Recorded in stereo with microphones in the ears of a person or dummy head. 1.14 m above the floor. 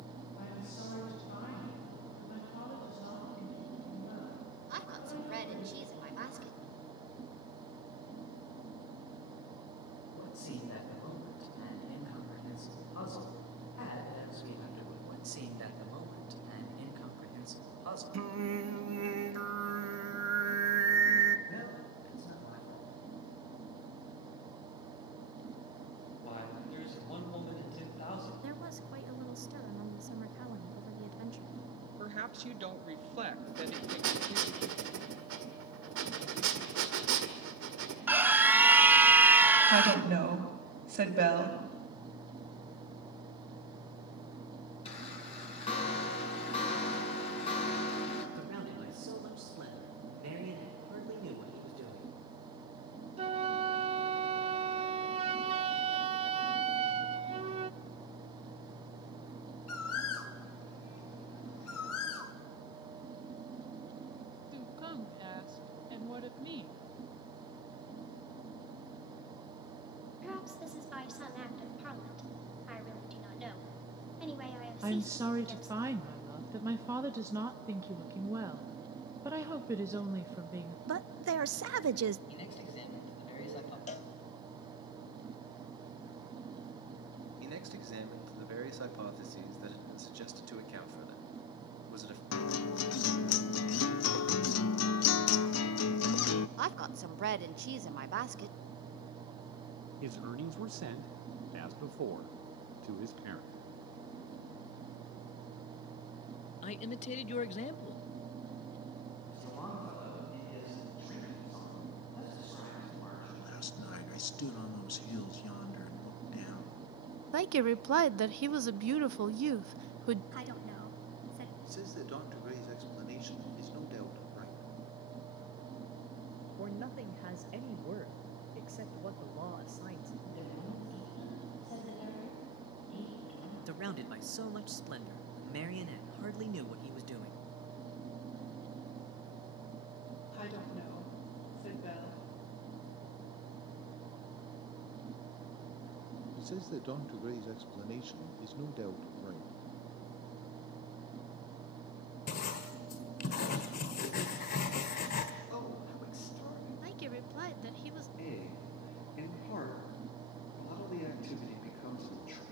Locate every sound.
0.4 s a woman speaking: 50° left (ahead or behind), 7.5 m
4.7 s a woman speaking: 60° right (ahead or behind), 4 m
10.1 s a man speaking: 70° left (ahead or behind), 5 m
15.0 s a man speaking: 85° right, 5.5 m
18.1 s singing: 75° right (ahead or behind), 1.7 m
21.5 s a man speaking: 60° left (ahead or behind), 7 m
26.2 s a man speaking: 35° left (ahead or behind), 7.5 m
28.4 s a woman speaking: 60° right (ahead or behind), 1.4 m
32.0 s a woman speaking: 40° right (ahead or behind), 1.6 m
33.5 s breathing: 60° right (ahead or behind), 2.5 m
38.1 s a scream: 5° right (ahead or behind), 0.6 m
39.7 s a woman speaking: 60° right (ahead or behind), 5 m
44.9 s a chime: 25° left (ahead or behind), 5 m
48.4 s a man speaking: 85° right, 4.5 m
53.2 s a flute: 35° right (ahead or behind), 0.7 m
59.7 s a bird: 80° left, 1.5 m
64.5 s a woman speaking: 20° right (ahead or behind), 0.8 m
70.2 s a woman speaking: 5° right (ahead or behind), 3.5 m
74.8 s a woman speaking: 20° right (ahead or behind), 1.1 m
80.8 s a woman speaking: 70° right (ahead or behind), 0.9 m
82.3 s a man speaking: 30° left (ahead or behind), 8.5 m
83.9 s a cowbell: 35° left (ahead or behind), 1.2 m
87.4 s a man speaking: 75° right (ahead or behind), 2.5 m
92.3 s a guitar: 70° left (ahead or behind), 0.6 m
96.6 s a woman speaking: 45° right (ahead or behind), 0.7 m
100.0 s a man speaking: 70° right (ahead or behind), 0.6 m
106.6 s a man speaking: 35° left (ahead or behind), 0.7 m
109.3 s a man speaking: 15° left (ahead or behind), 7 m
113.4 s a man speaking: 75° left (ahead or behind), 1.7 m
117.3 s a woman speaking: 85° right, 0.5 m
120.3 s a woman speaking: 50° right (ahead or behind), 2 m
121.6 s a man speaking: 55° right (ahead or behind), 2.5 m
126.6 s a man speaking: 35° right (ahead or behind), 0.7 m
130.2 s a woman speaking: 35° left (ahead or behind), 6.5 m
133.7 s a man speaking: 65° right (ahead or behind), 1.4 m
140.3 s a woman speaking: 30° left (ahead or behind), 3 m
146.4 s a man speaking: 25° right (ahead or behind), 0.5 m
152.3 s writing: 45° left (ahead or behind), 1.5 m
155.5 s a man speaking: 80° left, 5 m
156.8 s a woman speaking: 55° right (ahead or behind), 1.0 m
158.2 s a man speaking: 45° left (ahead or behind), 2.5 m